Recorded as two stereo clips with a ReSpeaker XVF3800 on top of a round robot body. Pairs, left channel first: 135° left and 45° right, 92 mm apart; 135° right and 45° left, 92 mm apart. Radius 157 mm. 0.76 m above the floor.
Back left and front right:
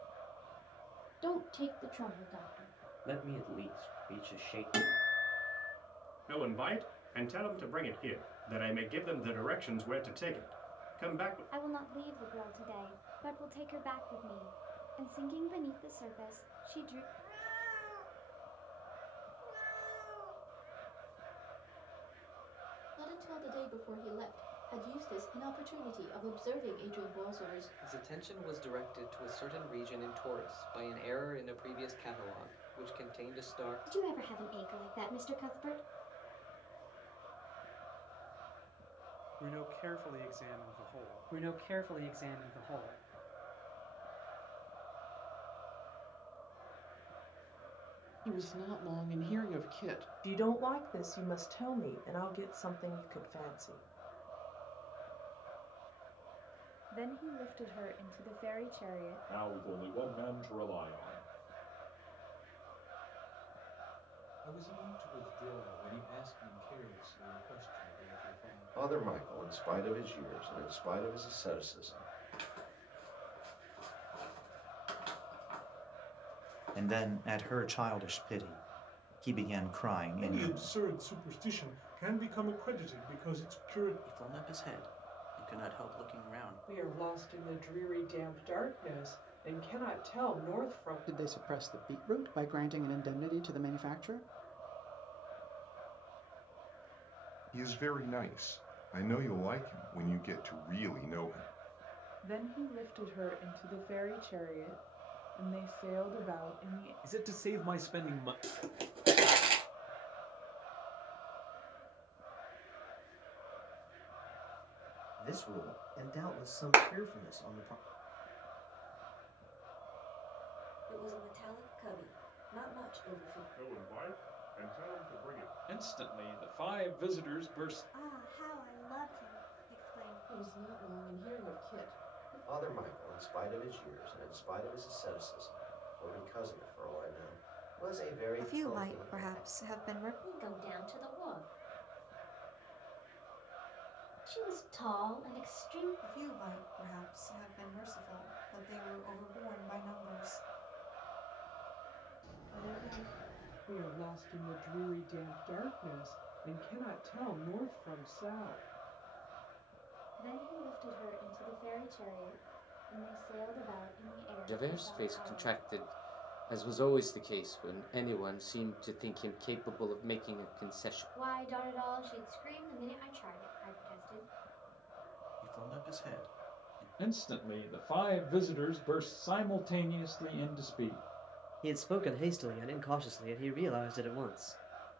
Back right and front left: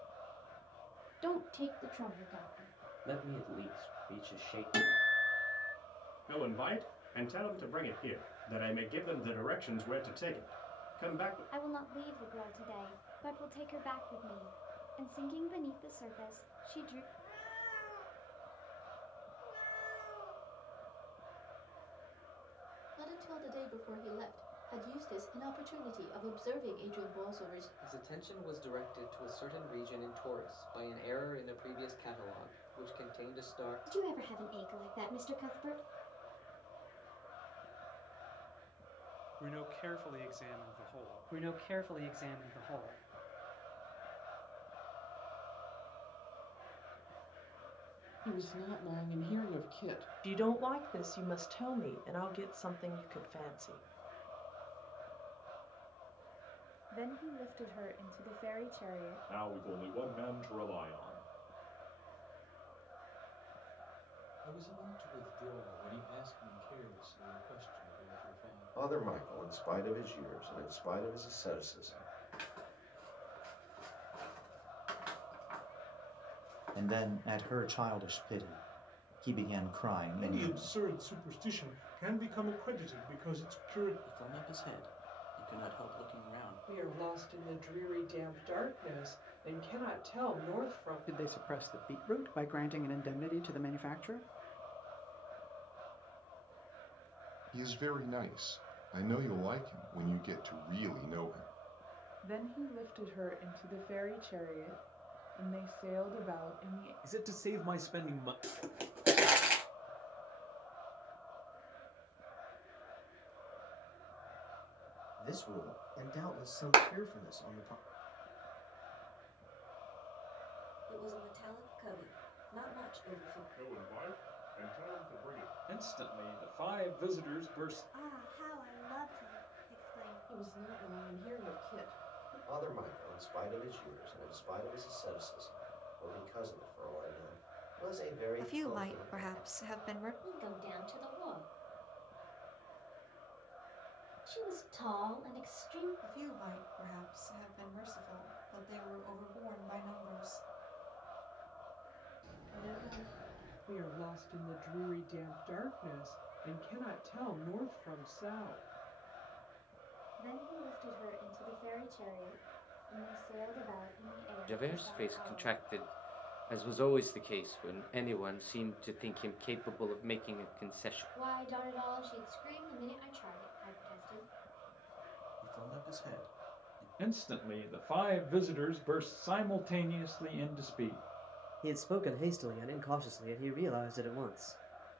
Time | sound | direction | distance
1.2 | a woman speaking | 130° left | 0.6 m
3.0 | a man speaking | 20° left | 0.7 m
4.7 | a guitar | 35° left | 1.8 m
6.3 | a man speaking | 125° right | 1.5 m
11.5 | a woman speaking | 80° right | 0.7 m
17.1 | a cat meowing | 100° right | 0.6 m
23.0 | a woman speaking | 5° left | 1.2 m
27.8 | a man speaking | 135° right | 1.1 m
33.9 | a woman speaking | 60° left | 2 m
39.4 | a man speaking | 40° right | 0.6 m
41.3 | a man speaking | 20° right | 0.7 m
48.2 | a woman speaking | 135° right | 0.7 m
50.2 | a woman speaking | 150° left | 0.7 m
56.9 | a woman speaking | 5° left | 0.6 m
59.3 | a man speaking | 130° left | 1.2 m
64.4 | a man speaking | 75° left | 1.5 m
68.8 | a man speaking | 100° right | 1.1 m
72.3 | scissors | 25° right | 0.9 m
76.8 | a man speaking | 45° left | 0.6 m
80.2 | a man speaking | 5° left | 1.1 m
84.0 | a man speaking | 130° right | 0.8 m
86.7 | a woman speaking | 60° left | 1.9 m
91.1 | a man speaking | 65° right | 0.5 m
97.5 | a man speaking | 75° left | 0.6 m
102.2 | a woman speaking | 5° right | 0.7 m
107.0 | a man speaking | 5° left | 0.5 m
108.4 | a pop | 25° right | 0.9 m
115.2 | a man speaking | 170° right | 1.1 m
116.7 | a clap | 25° left | 0.6 m
120.9 | a woman speaking | 30° left | 1.7 m
123.6 | a man speaking | 35° left | 0.9 m
125.7 | a man speaking | 45° left | 1.1 m
127.9 | a woman speaking | 85° left | 1.8 m
130.3 | a woman speaking | 130° left | 1.5 m
132.5 | a man speaking | 65° left | 2.0 m
138.4 | a woman speaking | 40° right | 0.6 m
140.2 | a woman speaking | 75° left | 1.5 m
144.3 | a woman speaking | 55° left | 2.0 m
146.0 | a woman speaking | 80° left | 1.8 m
152.2 | a child speaking | 85° left | 1.0 m
153.7 | a woman speaking | 160° left | 1.3 m
160.2 | a woman speaking | 95° left | 1.5 m
164.5 | a man speaking | 160° left | 0.5 m
171.2 | a woman speaking | 65° left | 2.0 m
175.4 | a man speaking | 35° left | 1.0 m
177.0 | a man speaking | 115° left | 0.6 m
181.6 | a man speaking | 35° left | 0.5 m